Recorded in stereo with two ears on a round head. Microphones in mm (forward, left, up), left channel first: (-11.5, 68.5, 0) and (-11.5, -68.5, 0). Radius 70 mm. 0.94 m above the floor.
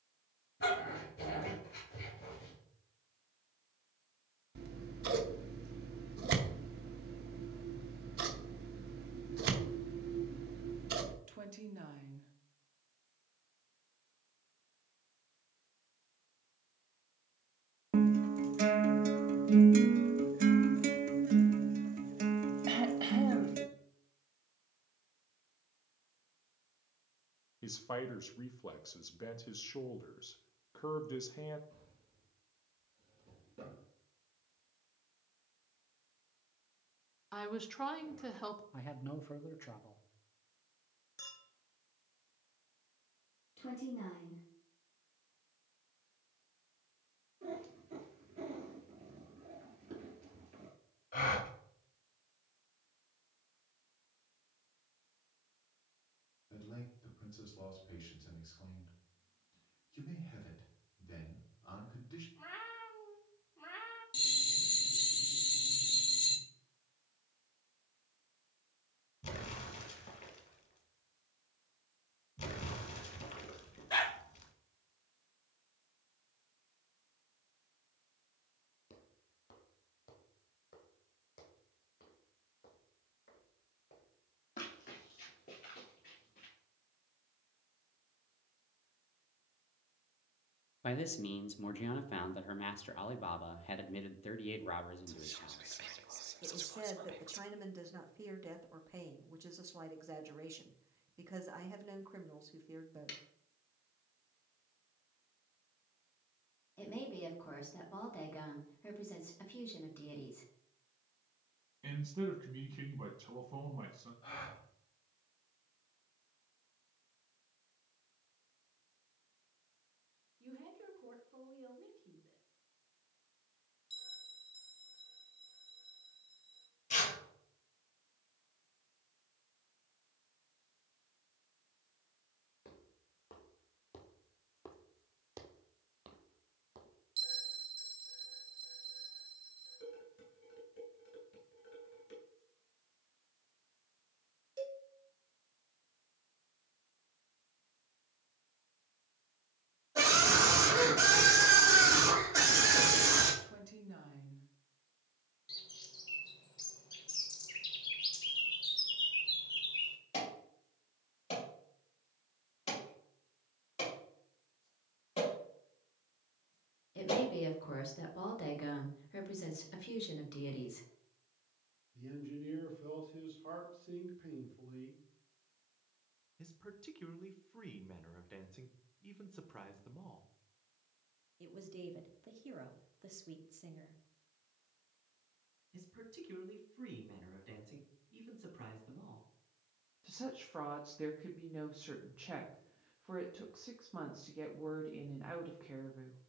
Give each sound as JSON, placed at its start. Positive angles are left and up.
{"t": 0.6, "sound": "a dog barking", "side_deg": 80, "distance_m": 4.0}
{"t": 4.5, "sound": "scissors", "side_deg": -70, "distance_m": 0.9}
{"t": 11.3, "sound": "a woman speaking", "side_deg": -50, "distance_m": 0.9}
{"t": 17.9, "sound": "a guitar", "side_deg": -55, "distance_m": 0.6}
{"t": 22.7, "sound": "throat clearing", "side_deg": -25, "distance_m": 0.6}
{"t": 27.6, "sound": "a man speaking", "side_deg": 25, "distance_m": 0.6}
{"t": 31.7, "sound": "a drawer", "side_deg": -40, "distance_m": 3.5}
{"t": 37.3, "sound": "a woman speaking", "side_deg": 5, "distance_m": 0.6}
{"t": 38.7, "sound": "a man speaking", "side_deg": 15, "distance_m": 0.7}
{"t": 41.2, "sound": "a clink", "side_deg": 20, "distance_m": 0.8}
{"t": 43.6, "sound": "a woman speaking", "side_deg": 40, "distance_m": 1.7}
{"t": 47.4, "sound": "a cat meowing", "side_deg": -50, "distance_m": 1.9}
{"t": 51.1, "sound": "a gasp", "side_deg": 50, "distance_m": 0.7}
{"t": 56.5, "sound": "a man speaking", "side_deg": 30, "distance_m": 3.5}
{"t": 62.4, "sound": "a cat meowing", "side_deg": 15, "distance_m": 1.3}
{"t": 64.1, "sound": "a bell", "side_deg": 30, "distance_m": 0.6}
{"t": 69.2, "sound": "an explosion", "side_deg": 45, "distance_m": 1.1}
{"t": 73.9, "sound": "a dog barking", "side_deg": 25, "distance_m": 0.8}
{"t": 78.9, "sound": "footsteps", "side_deg": 50, "distance_m": 1.6}
{"t": 84.6, "sound": "running footsteps", "side_deg": 55, "distance_m": 2.0}
{"t": 90.8, "sound": "a man speaking", "side_deg": 40, "distance_m": 0.5}
{"t": 95.1, "sound": "whispering", "side_deg": -75, "distance_m": 0.6}
{"t": 96.4, "sound": "a woman speaking", "side_deg": -20, "distance_m": 1.0}
{"t": 103.1, "sound": "a snare drum", "side_deg": 70, "distance_m": 1.1}
{"t": 106.8, "sound": "a woman speaking", "side_deg": 15, "distance_m": 1.9}
{"t": 111.8, "sound": "a man speaking", "side_deg": -30, "distance_m": 1.0}
{"t": 114.2, "sound": "a gasp", "side_deg": 35, "distance_m": 2.0}
{"t": 120.4, "sound": "a woman speaking", "side_deg": -60, "distance_m": 1.8}
{"t": 123.9, "sound": "a bell", "side_deg": 40, "distance_m": 1.6}
{"t": 126.9, "sound": "tearing paper", "side_deg": 50, "distance_m": 1.2}
{"t": 132.7, "sound": "footsteps", "side_deg": 65, "distance_m": 2.5}
{"t": 137.2, "sound": "a bell", "side_deg": -40, "distance_m": 1.0}
{"t": 139.8, "sound": "dishes clattering", "side_deg": 90, "distance_m": 3.0}
{"t": 144.6, "sound": "a cowbell", "side_deg": -25, "distance_m": 1.8}
{"t": 149.9, "sound": "a scream", "side_deg": -20, "distance_m": 3.5}
{"t": 153.4, "sound": "a woman speaking", "side_deg": -75, "distance_m": 1.5}
{"t": 155.5, "sound": "a bird", "side_deg": 25, "distance_m": 0.6}
{"t": 160.1, "sound": "an alarm", "side_deg": 45, "distance_m": 4.0}
{"t": 166.9, "sound": "a woman speaking", "side_deg": 70, "distance_m": 1.4}
{"t": 171.9, "sound": "a man speaking", "side_deg": -65, "distance_m": 2.5}
{"t": 176.4, "sound": "a man speaking", "side_deg": 5, "distance_m": 0.7}
{"t": 181.4, "sound": "a woman speaking", "side_deg": -45, "distance_m": 1.1}
{"t": 185.7, "sound": "a man speaking", "side_deg": -80, "distance_m": 2.5}
{"t": 190.0, "sound": "a woman speaking", "side_deg": -10, "distance_m": 0.9}